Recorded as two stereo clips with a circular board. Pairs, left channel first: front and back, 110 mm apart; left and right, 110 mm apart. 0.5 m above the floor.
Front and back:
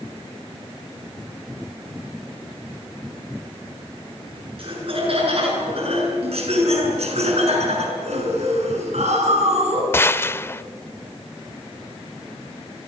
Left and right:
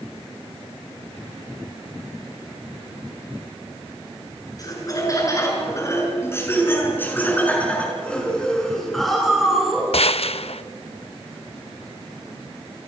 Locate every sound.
4.6 s laughter: 145° left, 8 m; by 9.8 s 175° right, 7 m
9.9 s a gunshot: 70° left, 0.5 m